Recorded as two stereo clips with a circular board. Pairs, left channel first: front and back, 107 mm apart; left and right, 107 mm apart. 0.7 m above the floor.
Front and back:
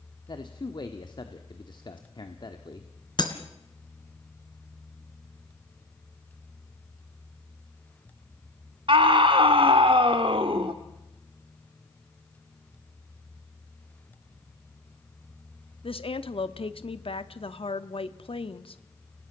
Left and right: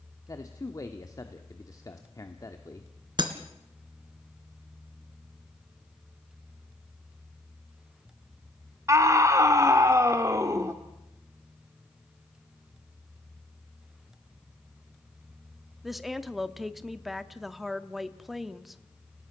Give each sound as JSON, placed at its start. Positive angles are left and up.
{"t": 0.3, "sound": "a man speaking", "azimuth_deg": 35, "distance_m": 1.4}
{"t": 3.2, "sound": "breaking glass", "azimuth_deg": -45, "distance_m": 2.0}
{"t": 8.9, "sound": "a scream", "azimuth_deg": -150, "distance_m": 1.4}
{"t": 15.8, "sound": "a woman speaking", "azimuth_deg": 0, "distance_m": 1.1}